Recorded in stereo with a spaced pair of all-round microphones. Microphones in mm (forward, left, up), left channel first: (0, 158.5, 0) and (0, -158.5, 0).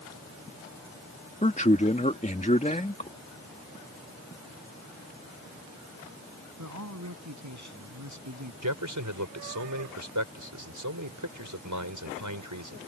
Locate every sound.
1.4 s a man speaking: 25° left (ahead or behind)
6.6 s a man speaking: 60° right (ahead or behind)
8.6 s a man speaking: 70° right (ahead or behind)